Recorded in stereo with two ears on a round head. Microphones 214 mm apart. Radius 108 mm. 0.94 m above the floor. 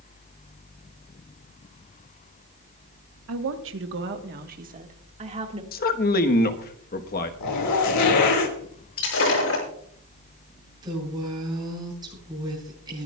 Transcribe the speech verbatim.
I want you to go out now, she said. I have no. Certainly not, replied. The world within.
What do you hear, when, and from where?
3.3 s a woman speaking: 70° right (ahead or behind), 1.2 m; by 5.6 s 25° right (ahead or behind), 2 m
5.7 s a man speaking: 40° left (ahead or behind), 1.2 m
7.4 s a zipper: 90° left, 2 m
9.0 s breaking glass: 70° left (ahead or behind), 6 m
10.8 s a woman speaking: 20° right (ahead or behind), 9.5 m